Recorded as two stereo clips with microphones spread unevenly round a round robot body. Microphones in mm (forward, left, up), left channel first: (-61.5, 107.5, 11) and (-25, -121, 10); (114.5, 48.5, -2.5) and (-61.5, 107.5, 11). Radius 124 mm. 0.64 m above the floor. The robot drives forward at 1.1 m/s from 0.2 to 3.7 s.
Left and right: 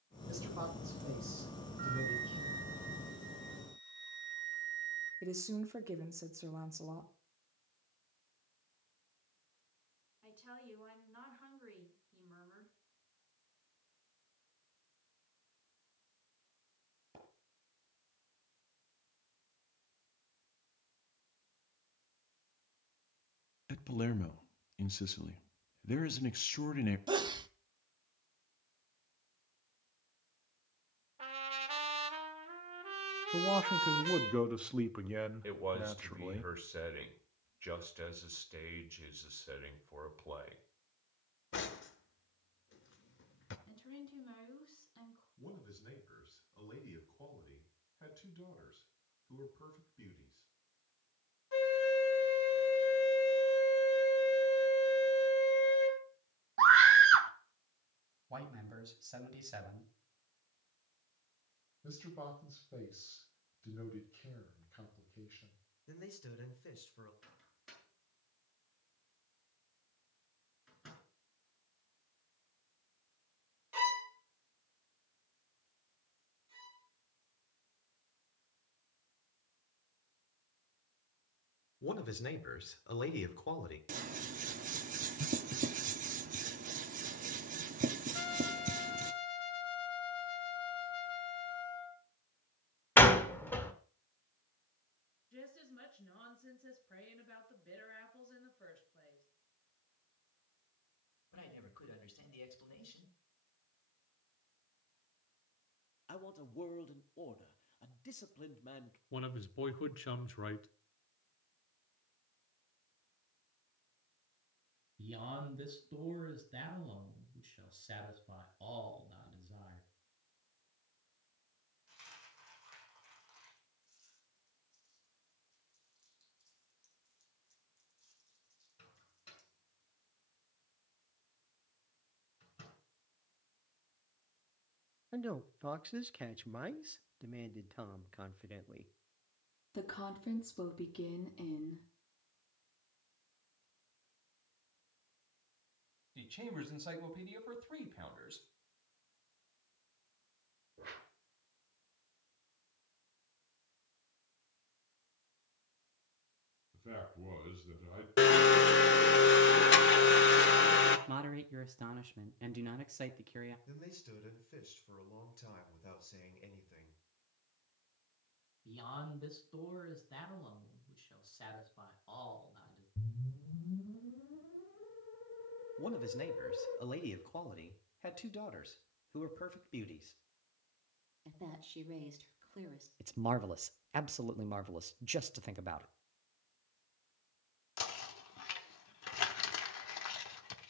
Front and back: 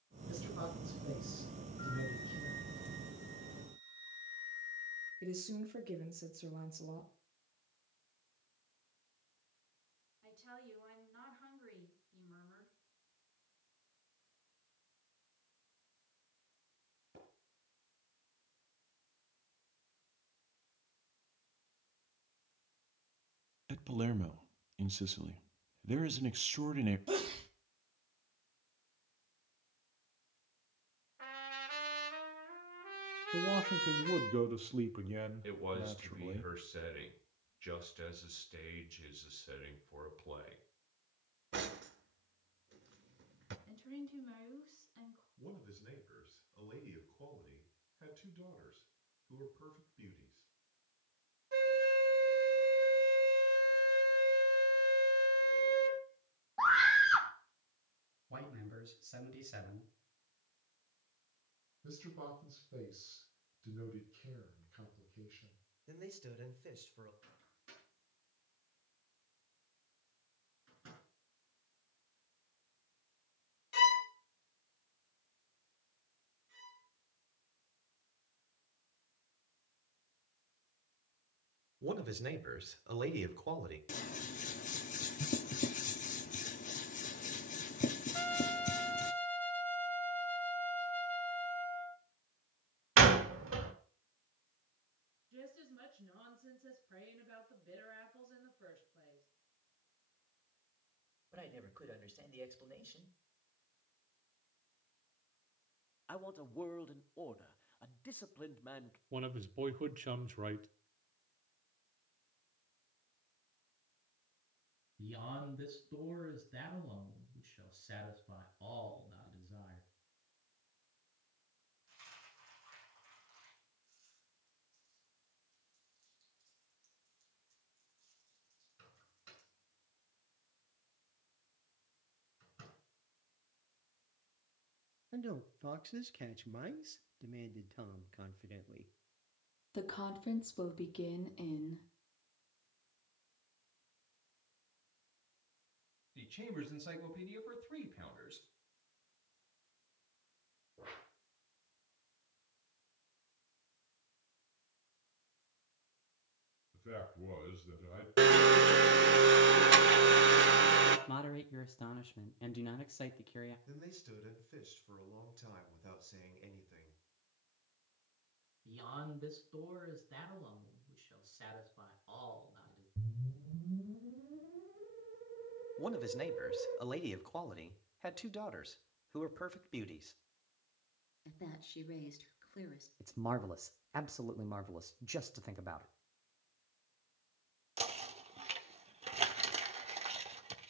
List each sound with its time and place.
0.3 s a man speaking: 155° right, 6 m; by 2.8 s 165° right, 8.5 m
1.8 s a flute: 60° right, 0.6 m; by 5.1 s 170° right, 2 m
5.2 s a woman speaking: 155° right, 1.7 m
10.2 s a woman speaking: 165° right, 7.5 m
17.1 s a splash: 155° right, 5 m
23.7 s a man speaking: 125° left, 0.8 m
27.1 s a sneeze: 140° right, 0.7 m
31.2 s a trumpet: 145° right, 1.7 m
33.3 s a man speaking: 165° right, 0.9 m
35.4 s a man speaking: 160° right, 3 m
41.5 s cutlery clinking: 140° left, 1.1 m
43.7 s a woman speaking: 170° left, 5 m
45.4 s a man speaking: 175° left, 9 m
51.5 s a flute: 135° left, 3 m
56.6 s a scream: 110° right, 1.3 m
58.3 s a man speaking: 155° right, 5 m
61.8 s a man speaking: straight behind, 4.5 m
65.9 s a man speaking: 130° left, 2.5 m
67.2 s a microwave: 170° right, 7 m
73.7 s a violin: straight ahead, 1.8 m
76.5 s a violin: 150° right, 6.5 m
81.8 s a man speaking: 135° left, 2 m
83.9 s scissors: 35° right, 0.7 m
88.1 s a trumpet: 60° left, 1.4 m
93.0 s a door slam: straight behind, 1.6 m
95.3 s a woman speaking: 175° right, 8.5 m
101.3 s a man speaking: 85° left, 3.5 m
106.1 s a man speaking: 55° left, 1.2 m
109.1 s a man speaking: 120° left, 1.2 m
115.0 s a man speaking: 145° right, 4 m
121.9 s a dropped coin: 165° right, 10 m
128.8 s a microwave: 165° left, 6.5 m
135.1 s a man speaking: 165° right, 0.7 m
139.7 s a woman speaking: 35° left, 1.8 m
146.2 s a man speaking: 150° right, 4 m
150.8 s a whoosh: 125° right, 2 m
156.7 s a man speaking: 150° right, 6 m
158.2 s a blender: 140° left, 1.1 m
161.1 s a man speaking: 50° right, 0.8 m
163.7 s a man speaking: 150° left, 3.5 m
168.7 s a man speaking: 170° left, 5.5 m
173.0 s a whoosh: 135° left, 1.9 m
175.8 s a man speaking: 65° left, 1.4 m
181.2 s a woman speaking: 20° right, 1.8 m
183.0 s a man speaking: 125° right, 0.6 m
187.8 s knocking: 105° left, 1.2 m